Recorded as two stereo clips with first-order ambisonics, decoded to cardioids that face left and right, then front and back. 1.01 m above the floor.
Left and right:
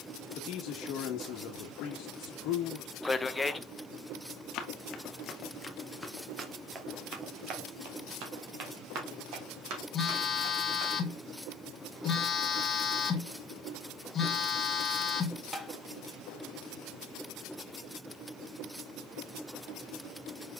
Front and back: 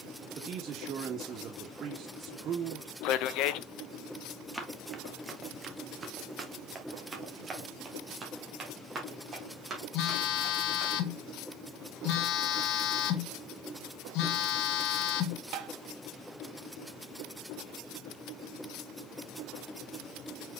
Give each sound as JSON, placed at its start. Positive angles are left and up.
{"t": 0.3, "sound": "a man speaking", "azimuth_deg": 130, "distance_m": 1.2}
{"t": 3.0, "sound": "a man speaking", "azimuth_deg": 10, "distance_m": 0.5}
{"t": 4.5, "sound": "running footsteps", "azimuth_deg": 95, "distance_m": 1.3}
{"t": 9.9, "sound": "a phone buzzing", "azimuth_deg": 20, "distance_m": 1.5}
{"t": 15.5, "sound": "tapping", "azimuth_deg": -165, "distance_m": 1.3}